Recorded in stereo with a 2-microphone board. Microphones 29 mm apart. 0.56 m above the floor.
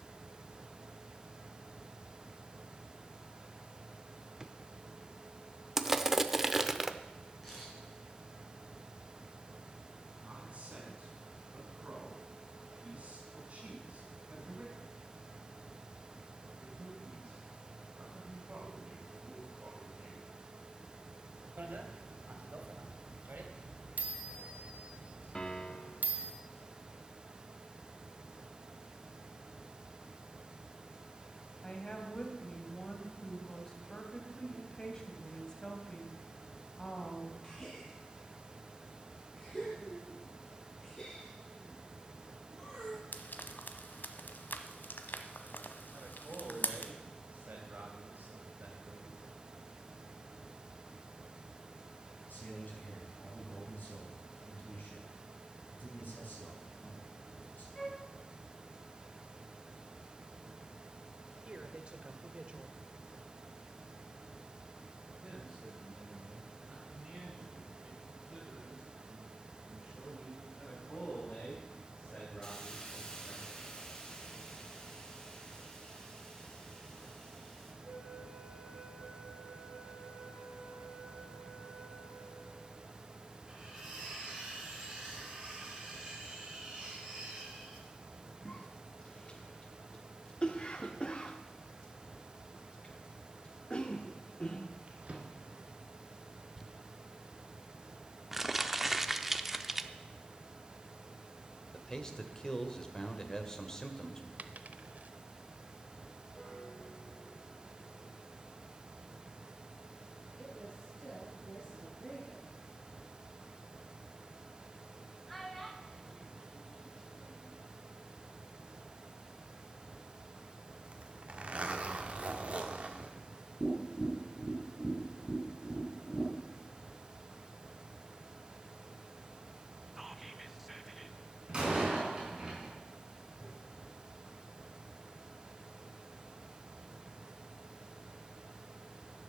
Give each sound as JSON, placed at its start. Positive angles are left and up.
{"t": 4.4, "sound": "a drawer", "side_deg": -20, "distance_m": 0.8}
{"t": 5.8, "sound": "crushing", "side_deg": -10, "distance_m": 0.7}
{"t": 7.4, "sound": "a camera shutter", "side_deg": 5, "distance_m": 6.0}
{"t": 10.2, "sound": "a man speaking", "side_deg": -45, "distance_m": 4.5}
{"t": 16.6, "sound": "a man speaking", "side_deg": -35, "distance_m": 3.5}
{"t": 21.6, "sound": "a bicycle bell", "side_deg": -75, "distance_m": 2.0}
{"t": 25.4, "sound": "a piano", "side_deg": 30, "distance_m": 1.0}
{"t": 31.6, "sound": "a woman speaking", "side_deg": 25, "distance_m": 2.5}
{"t": 37.4, "sound": "a gasp", "side_deg": 20, "distance_m": 5.0}
{"t": 43.1, "sound": "frying", "side_deg": 80, "distance_m": 1.0}
{"t": 45.9, "sound": "a man speaking", "side_deg": -70, "distance_m": 3.5}
{"t": 52.3, "sound": "a man speaking", "side_deg": 75, "distance_m": 5.5}
{"t": 57.8, "sound": "a flute", "side_deg": 15, "distance_m": 2.0}
{"t": 61.5, "sound": "a man speaking", "side_deg": -40, "distance_m": 1.6}
{"t": 65.2, "sound": "a man speaking", "side_deg": -10, "distance_m": 8.5}
{"t": 70.6, "sound": "a man speaking", "side_deg": 40, "distance_m": 4.0}
{"t": 72.4, "sound": "a hiss", "side_deg": 30, "distance_m": 3.0}
{"t": 77.8, "sound": "a flute", "side_deg": -75, "distance_m": 6.0}
{"t": 83.5, "sound": "cutlery clinking", "side_deg": -15, "distance_m": 6.5}
{"t": 88.5, "sound": "a cough", "side_deg": 30, "distance_m": 1.1}
{"t": 94.9, "sound": "a drawer", "side_deg": -45, "distance_m": 2.5}
{"t": 96.6, "sound": "crumpling", "side_deg": -5, "distance_m": 0.7}
{"t": 101.7, "sound": "a man speaking", "side_deg": 20, "distance_m": 1.6}
{"t": 104.4, "sound": "a dropped coin", "side_deg": -55, "distance_m": 0.6}
{"t": 106.3, "sound": "a piano", "side_deg": 5, "distance_m": 3.0}
{"t": 110.4, "sound": "a woman speaking", "side_deg": 15, "distance_m": 5.0}
{"t": 115.3, "sound": "a child speaking", "side_deg": 5, "distance_m": 2.5}
{"t": 120.8, "sound": "a zipper", "side_deg": -45, "distance_m": 1.4}
{"t": 123.6, "sound": "tapping", "side_deg": 20, "distance_m": 3.5}
{"t": 129.9, "sound": "whispering", "side_deg": -5, "distance_m": 0.6}
{"t": 131.5, "sound": "a door slam", "side_deg": -30, "distance_m": 4.5}
{"t": 133.4, "sound": "tapping", "side_deg": 55, "distance_m": 4.0}